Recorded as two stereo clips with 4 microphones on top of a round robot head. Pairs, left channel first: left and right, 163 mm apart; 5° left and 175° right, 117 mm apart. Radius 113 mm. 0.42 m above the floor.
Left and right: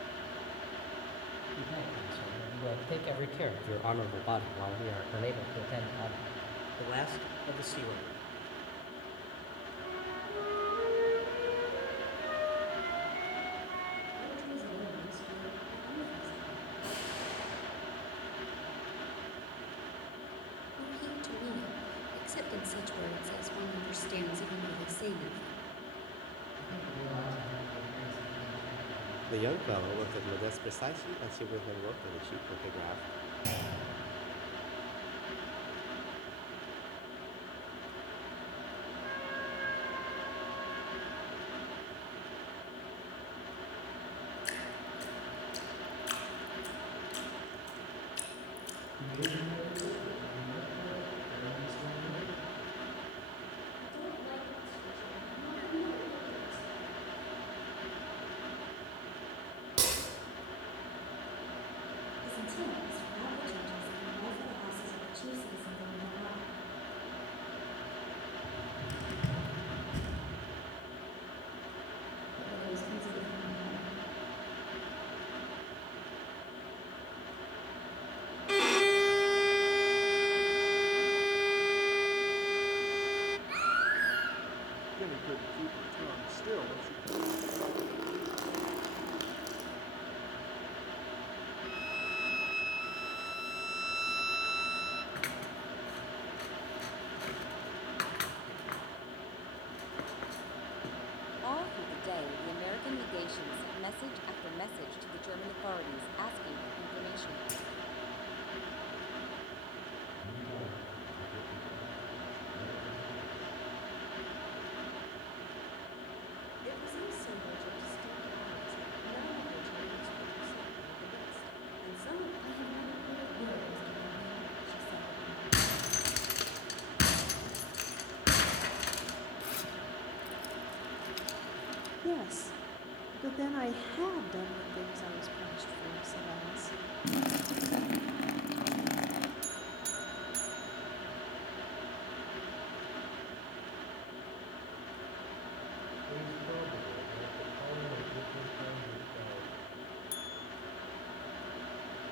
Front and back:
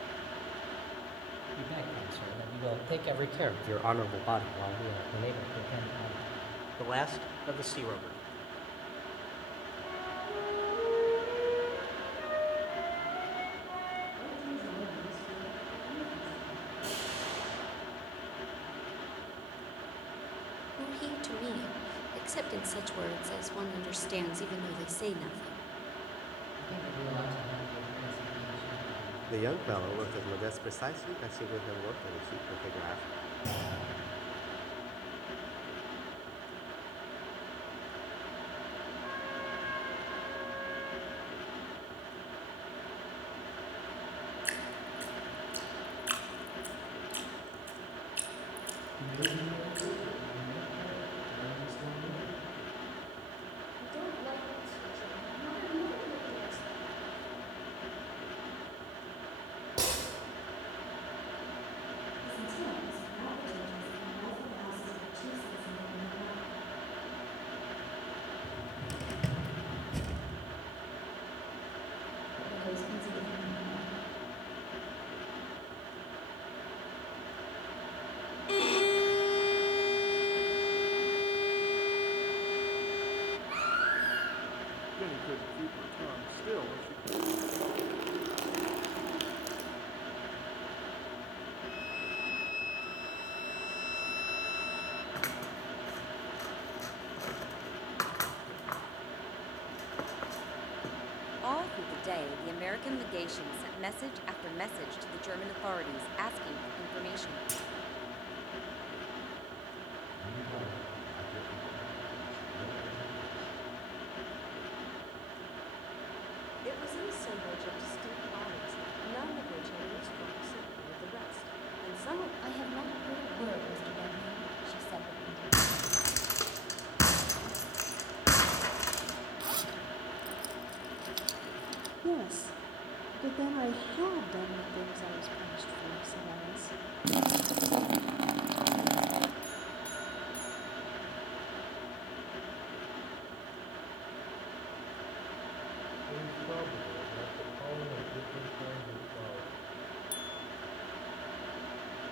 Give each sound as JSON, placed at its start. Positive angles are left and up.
{"t": 1.6, "sound": "a man speaking", "azimuth_deg": 160, "distance_m": 4.0}
{"t": 6.8, "sound": "a man speaking", "azimuth_deg": 85, "distance_m": 1.6}
{"t": 9.8, "sound": "a flute", "azimuth_deg": -90, "distance_m": 9.5}
{"t": 14.1, "sound": "a woman speaking", "azimuth_deg": -70, "distance_m": 5.5}
{"t": 16.8, "sound": "an explosion", "azimuth_deg": 155, "distance_m": 6.5}
{"t": 20.8, "sound": "a woman speaking", "azimuth_deg": 95, "distance_m": 2.0}
{"t": 26.6, "sound": "a man speaking", "azimuth_deg": 140, "distance_m": 7.0}
{"t": 29.3, "sound": "a man speaking", "azimuth_deg": -120, "distance_m": 1.1}
{"t": 33.5, "sound": "a clunk", "azimuth_deg": -70, "distance_m": 4.5}
{"t": 39.0, "sound": "a trumpet", "azimuth_deg": -95, "distance_m": 6.0}
{"t": 44.5, "sound": "dripping", "azimuth_deg": 110, "distance_m": 3.5}
{"t": 49.0, "sound": "a man speaking", "azimuth_deg": -140, "distance_m": 7.0}
{"t": 53.8, "sound": "a woman speaking", "azimuth_deg": 120, "distance_m": 8.0}
{"t": 59.8, "sound": "breaking glass", "azimuth_deg": -105, "distance_m": 6.0}
{"t": 62.2, "sound": "a woman speaking", "azimuth_deg": -30, "distance_m": 7.5}
{"t": 68.4, "sound": "a cupboard door", "azimuth_deg": 95, "distance_m": 4.5}
{"t": 72.4, "sound": "a woman speaking", "azimuth_deg": 40, "distance_m": 7.5}
{"t": 78.5, "sound": "a violin", "azimuth_deg": 0, "distance_m": 0.6}
{"t": 83.5, "sound": "a baby crying", "azimuth_deg": -125, "distance_m": 4.0}
{"t": 85.0, "sound": "a man speaking", "azimuth_deg": -125, "distance_m": 1.1}
{"t": 87.0, "sound": "a splash", "azimuth_deg": -155, "distance_m": 2.5}
{"t": 91.6, "sound": "a violin", "azimuth_deg": 0, "distance_m": 1.2}
{"t": 95.2, "sound": "scissors", "azimuth_deg": 70, "distance_m": 1.7}
{"t": 101.4, "sound": "a woman speaking", "azimuth_deg": 100, "distance_m": 1.0}
{"t": 107.5, "sound": "a clunk", "azimuth_deg": 95, "distance_m": 1.9}
{"t": 110.1, "sound": "a man speaking", "azimuth_deg": 145, "distance_m": 5.0}
{"t": 116.6, "sound": "a woman speaking", "azimuth_deg": 90, "distance_m": 2.0}
{"t": 122.4, "sound": "a woman speaking", "azimuth_deg": 100, "distance_m": 3.5}
{"t": 125.5, "sound": "breaking glass", "azimuth_deg": 70, "distance_m": 2.5}
{"t": 129.4, "sound": "a zipper", "azimuth_deg": 130, "distance_m": 1.0}
{"t": 132.0, "sound": "a woman speaking", "azimuth_deg": 180, "distance_m": 1.1}
{"t": 137.0, "sound": "a splash", "azimuth_deg": 135, "distance_m": 0.6}
{"t": 139.4, "sound": "a buzzer", "azimuth_deg": -75, "distance_m": 1.9}
{"t": 146.1, "sound": "a man speaking", "azimuth_deg": -100, "distance_m": 2.5}
{"t": 150.1, "sound": "a bell", "azimuth_deg": 60, "distance_m": 1.5}